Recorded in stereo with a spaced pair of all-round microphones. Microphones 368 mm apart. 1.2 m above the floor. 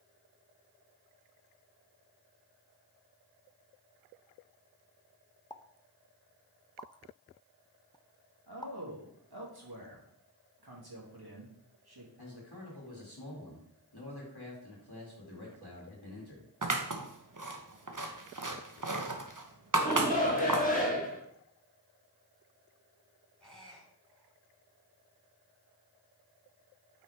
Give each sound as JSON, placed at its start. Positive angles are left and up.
{"t": 5.5, "sound": "a pop", "side_deg": 10, "distance_m": 0.6}
{"t": 8.5, "sound": "a man speaking", "side_deg": -75, "distance_m": 2.5}
{"t": 12.2, "sound": "a man speaking", "side_deg": 80, "distance_m": 2.5}
{"t": 16.6, "sound": "scissors", "side_deg": -55, "distance_m": 0.9}
{"t": 19.8, "sound": "a shout", "side_deg": 20, "distance_m": 2.5}
{"t": 23.4, "sound": "a squeak", "side_deg": 0, "distance_m": 5.5}